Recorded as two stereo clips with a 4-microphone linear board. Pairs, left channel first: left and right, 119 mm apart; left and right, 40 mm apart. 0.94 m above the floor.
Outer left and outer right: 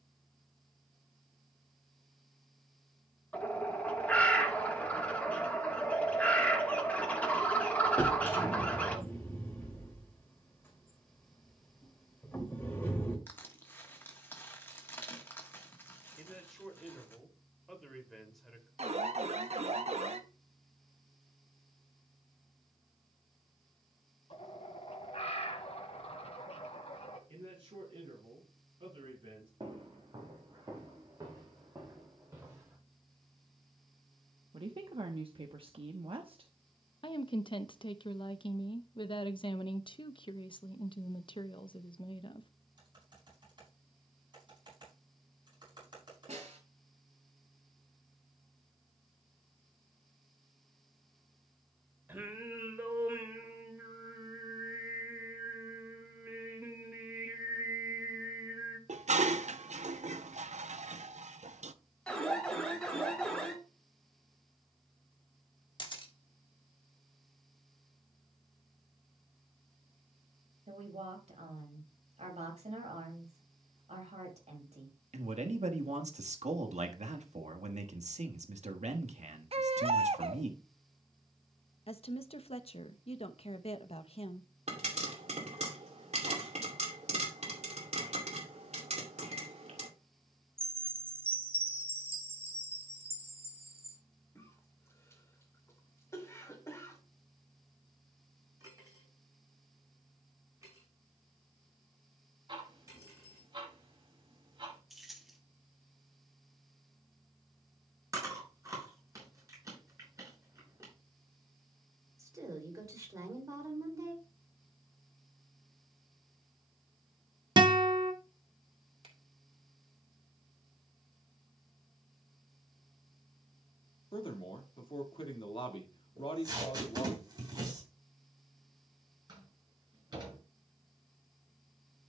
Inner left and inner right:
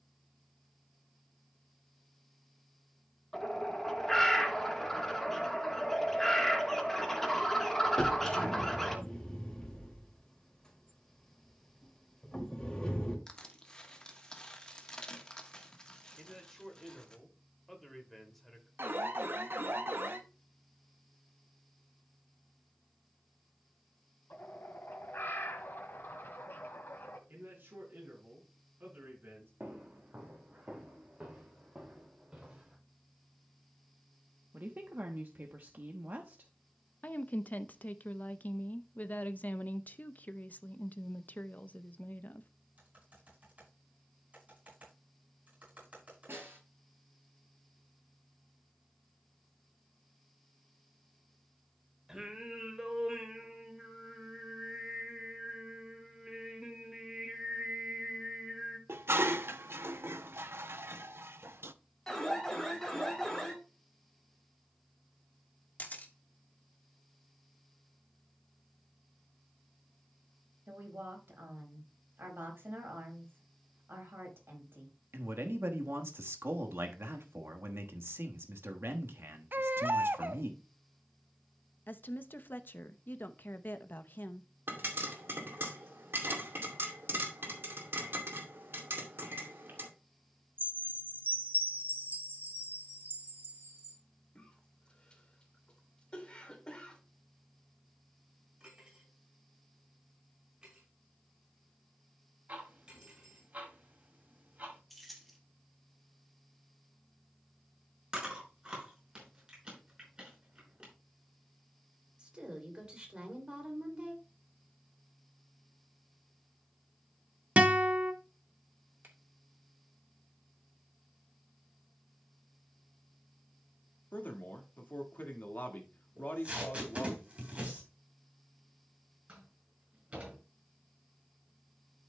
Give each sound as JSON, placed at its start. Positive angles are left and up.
{"t": 3.3, "sound": "a bird", "side_deg": 10, "distance_m": 1.3}
{"t": 8.0, "sound": "a drawer", "side_deg": 20, "distance_m": 2.5}
{"t": 13.3, "sound": "crushing", "side_deg": 20, "distance_m": 1.3}
{"t": 16.2, "sound": "a man speaking", "side_deg": 0, "distance_m": 2.5}
{"t": 18.8, "sound": "an alarm", "side_deg": -65, "distance_m": 1.0}
{"t": 24.3, "sound": "a bird", "side_deg": 60, "distance_m": 1.2}
{"t": 27.3, "sound": "a man speaking", "side_deg": -45, "distance_m": 6.5}
{"t": 29.6, "sound": "footsteps", "side_deg": -40, "distance_m": 4.0}
{"t": 34.5, "sound": "a woman speaking", "side_deg": -50, "distance_m": 0.8}
{"t": 37.0, "sound": "a woman speaking", "side_deg": 45, "distance_m": 0.6}
{"t": 42.8, "sound": "typing on a keyboard", "side_deg": -40, "distance_m": 5.5}
{"t": 46.3, "sound": "a snare drum", "side_deg": -70, "distance_m": 5.5}
{"t": 52.1, "sound": "singing", "side_deg": -15, "distance_m": 1.6}
{"t": 58.9, "sound": "dishes clattering", "side_deg": -75, "distance_m": 0.6}
{"t": 62.1, "sound": "an alarm", "side_deg": 5, "distance_m": 3.5}
{"t": 65.8, "sound": "a camera shutter", "side_deg": 45, "distance_m": 1.4}
{"t": 70.7, "sound": "a woman speaking", "side_deg": -65, "distance_m": 4.5}
{"t": 75.1, "sound": "a man speaking", "side_deg": -75, "distance_m": 1.3}
{"t": 79.5, "sound": "a baby crying", "side_deg": -55, "distance_m": 0.5}
{"t": 81.9, "sound": "a woman speaking", "side_deg": 55, "distance_m": 0.7}
{"t": 84.7, "sound": "a pop", "side_deg": -70, "distance_m": 2.0}
{"t": 90.6, "sound": "a chime", "side_deg": -55, "distance_m": 1.7}
{"t": 94.3, "sound": "a cough", "side_deg": 25, "distance_m": 2.5}
{"t": 98.6, "sound": "cutlery clinking", "side_deg": -25, "distance_m": 6.0}
{"t": 102.5, "sound": "ticking", "side_deg": -45, "distance_m": 2.5}
{"t": 104.9, "sound": "keys jangling", "side_deg": 0, "distance_m": 1.4}
{"t": 108.1, "sound": "chewing", "side_deg": -25, "distance_m": 5.5}
{"t": 112.2, "sound": "a woman speaking", "side_deg": -25, "distance_m": 2.5}
{"t": 117.6, "sound": "a guitar", "side_deg": -40, "distance_m": 0.9}
{"t": 119.0, "sound": "a finger snap", "side_deg": -50, "distance_m": 2.0}
{"t": 124.1, "sound": "a man speaking", "side_deg": 50, "distance_m": 1.8}
{"t": 126.2, "sound": "tape being pulled", "side_deg": -35, "distance_m": 4.0}
{"t": 129.3, "sound": "a door slam", "side_deg": -35, "distance_m": 7.0}